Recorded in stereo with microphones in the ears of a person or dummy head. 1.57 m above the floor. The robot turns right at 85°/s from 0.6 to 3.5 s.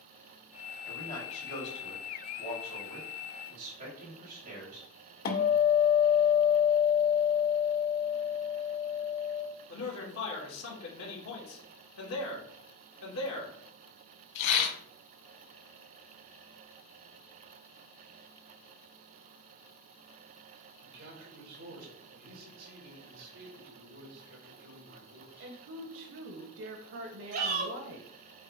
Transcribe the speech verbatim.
Every night she goes to it, walks over it, inspecting for stairs. The northern fire has sunk at many points, and there, and there. He captured his horse, and he succeeded in escaping to the woods after killing my horse. And who, too, dare part man and wife?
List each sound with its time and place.
0.8 s a man speaking: centre (ahead or behind), 4 m; by 4.9 s 45° right (ahead or behind), 4 m
5.2 s a guitar: 55° left (ahead or behind), 1.8 m
9.7 s a man speaking: 80° left, 2.5 m
14.3 s tearing paper: 65° left (ahead or behind), 1.7 m
20.8 s a man speaking: 70° right (ahead or behind), 2.5 m
25.4 s a woman speaking: 70° right (ahead or behind), 0.9 m
27.3 s a shout: 50° right (ahead or behind), 2.5 m